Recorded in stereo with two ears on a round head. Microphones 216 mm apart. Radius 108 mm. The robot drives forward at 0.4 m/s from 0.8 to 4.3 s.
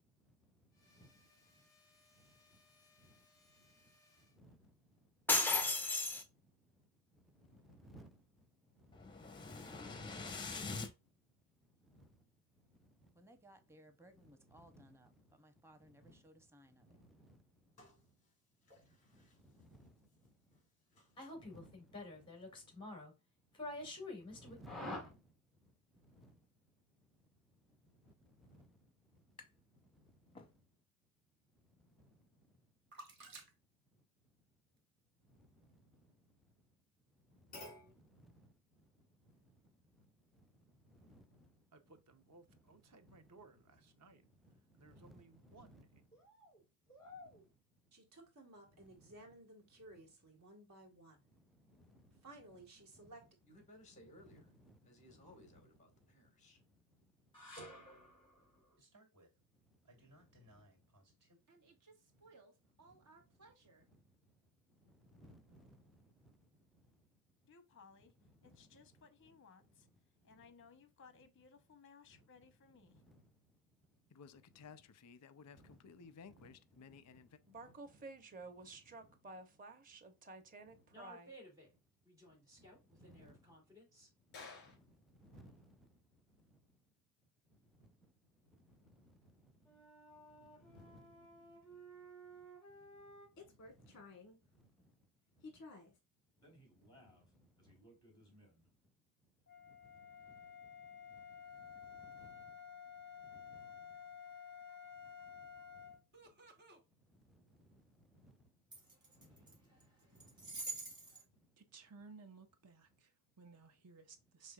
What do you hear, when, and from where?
5.3 s breaking glass: 10° left (ahead or behind), 0.8 m
8.9 s an explosion: 20° left (ahead or behind), 0.7 m
13.2 s a woman speaking: 10° right (ahead or behind), 0.6 m
17.8 s dishes clattering: 30° left (ahead or behind), 3 m
21.2 s a woman speaking: 20° left (ahead or behind), 2.5 m
24.7 s a whoosh: centre (ahead or behind), 1.3 m
29.4 s tapping: 20° left (ahead or behind), 0.7 m
32.9 s a splash: 45° right (ahead or behind), 1.4 m
37.5 s a clunk: 40° left (ahead or behind), 3 m
41.7 s a man speaking: 70° right (ahead or behind), 0.8 m
46.1 s a bird: 15° left (ahead or behind), 4 m
47.9 s a woman speaking: 80° right, 1.9 m
53.5 s a man speaking: 30° left (ahead or behind), 1.6 m
57.3 s dishes clattering: 20° left (ahead or behind), 4 m
58.8 s a man speaking: 70° right (ahead or behind), 2.5 m
61.5 s a woman speaking: 70° right (ahead or behind), 1.5 m
67.5 s a woman speaking: 50° left (ahead or behind), 0.9 m
74.1 s a man speaking: 70° left (ahead or behind), 0.5 m
77.5 s a woman speaking: 35° right (ahead or behind), 0.8 m
80.9 s a woman speaking: 15° right (ahead or behind), 2.5 m
84.3 s a gunshot: 45° left (ahead or behind), 3 m
89.7 s a flute: 5° left (ahead or behind), 3.5 m
93.4 s a woman speaking: 50° left (ahead or behind), 1.3 m
96.4 s a man speaking: 15° left (ahead or behind), 4 m
99.5 s a flute: 45° left (ahead or behind), 1.1 m
106.1 s laughter: 45° right (ahead or behind), 1.3 m
108.7 s keys jangling: 20° right (ahead or behind), 1.5 m
111.6 s a woman speaking: 70° right (ahead or behind), 1.0 m